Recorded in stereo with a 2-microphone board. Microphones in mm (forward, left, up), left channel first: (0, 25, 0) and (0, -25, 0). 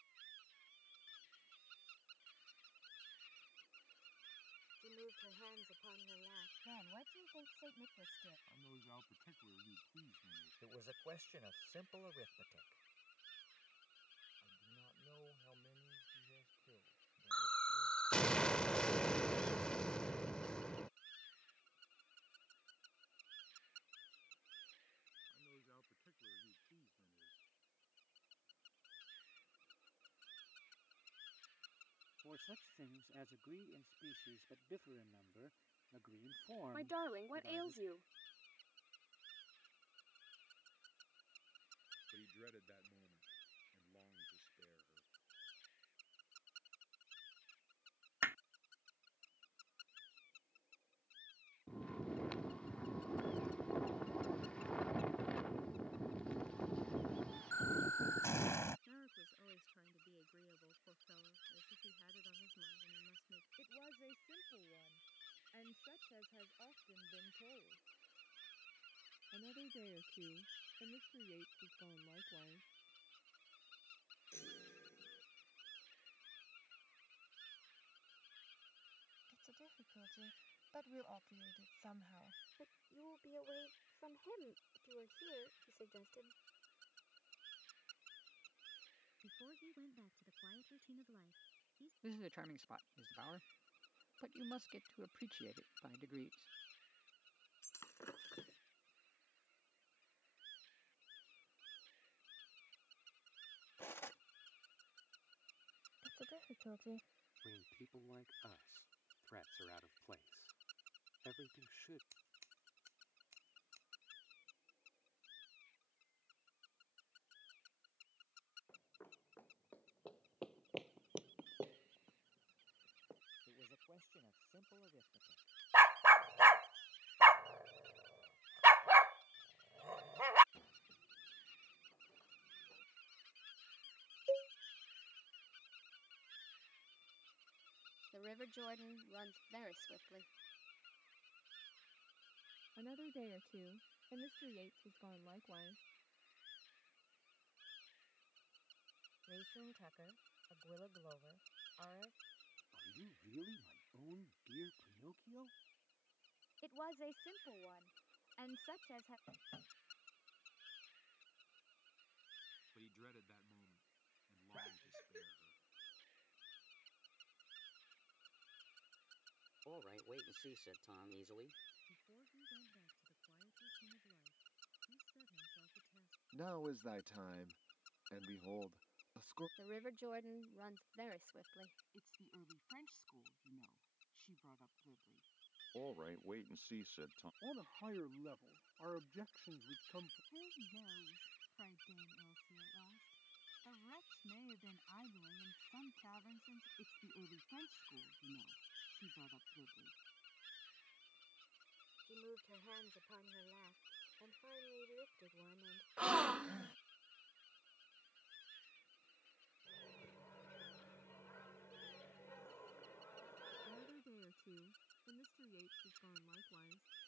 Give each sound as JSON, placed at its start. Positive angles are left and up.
{"t": 4.8, "sound": "a woman speaking", "side_deg": -75}
{"t": 6.7, "sound": "a woman speaking", "side_deg": -75}
{"t": 8.5, "sound": "a man speaking", "side_deg": 65}
{"t": 10.6, "sound": "a man speaking", "side_deg": -65}
{"t": 14.4, "sound": "a man speaking", "side_deg": 25}
{"t": 17.3, "sound": "an explosion", "side_deg": 20}
{"t": 25.3, "sound": "a man speaking", "side_deg": 35}
{"t": 32.2, "sound": "a man speaking", "side_deg": -65}
{"t": 36.7, "sound": "a woman speaking", "side_deg": -70}
{"t": 42.1, "sound": "a man speaking", "side_deg": -20}
{"t": 48.2, "sound": "hammering", "side_deg": -60}
{"t": 51.7, "sound": "snoring", "side_deg": 20}
{"t": 57.5, "sound": "an explosion", "side_deg": 75}
{"t": 58.9, "sound": "a woman speaking", "side_deg": -5}
{"t": 63.6, "sound": "a woman speaking", "side_deg": 55}
{"t": 69.3, "sound": "a woman speaking", "side_deg": 25}
{"t": 74.3, "sound": "a chime", "side_deg": 65}
{"t": 79.3, "sound": "a woman speaking", "side_deg": -15}
{"t": 82.6, "sound": "a woman speaking", "side_deg": 65}
{"t": 89.2, "sound": "a woman speaking", "side_deg": -45}
{"t": 92.0, "sound": "a man speaking", "side_deg": -20}
{"t": 97.6, "sound": "breaking glass", "side_deg": 70}
{"t": 103.8, "sound": "cutlery clinking", "side_deg": 55}
{"t": 106.0, "sound": "a woman speaking", "side_deg": -40}
{"t": 107.4, "sound": "a man speaking", "side_deg": 65}
{"t": 112.1, "sound": "scissors", "side_deg": -85}
{"t": 118.7, "sound": "running footsteps", "side_deg": 50}
{"t": 123.5, "sound": "a man speaking", "side_deg": -75}
{"t": 125.7, "sound": "a dog barking", "side_deg": -65}
{"t": 130.5, "sound": "a sliding door", "side_deg": 70}
{"t": 134.3, "sound": "a cowbell", "side_deg": -80}
{"t": 138.1, "sound": "a woman speaking", "side_deg": 5}
{"t": 142.8, "sound": "a woman speaking", "side_deg": -30}
{"t": 149.3, "sound": "a woman speaking", "side_deg": -20}
{"t": 152.7, "sound": "a man speaking", "side_deg": -65}
{"t": 156.6, "sound": "a woman speaking", "side_deg": 55}
{"t": 159.3, "sound": "tapping", "side_deg": 55}
{"t": 162.8, "sound": "a man speaking", "side_deg": 10}
{"t": 164.5, "sound": "laughter", "side_deg": -55}
{"t": 169.7, "sound": "a man speaking", "side_deg": -15}
{"t": 171.9, "sound": "a woman speaking", "side_deg": 65}
{"t": 176.3, "sound": "a man speaking", "side_deg": -30}
{"t": 179.6, "sound": "a woman speaking", "side_deg": -40}
{"t": 181.9, "sound": "a woman speaking", "side_deg": 20}
{"t": 185.7, "sound": "a man speaking", "side_deg": -45}
{"t": 187.4, "sound": "a man speaking", "side_deg": -65}
{"t": 190.3, "sound": "a woman speaking", "side_deg": 65}
{"t": 196.8, "sound": "a woman speaking", "side_deg": 65}
{"t": 202.1, "sound": "a woman speaking", "side_deg": -45}
{"t": 206.0, "sound": "a gasp", "side_deg": -25}
{"t": 209.7, "sound": "a microwave", "side_deg": 70}
{"t": 213.7, "sound": "a woman speaking", "side_deg": 80}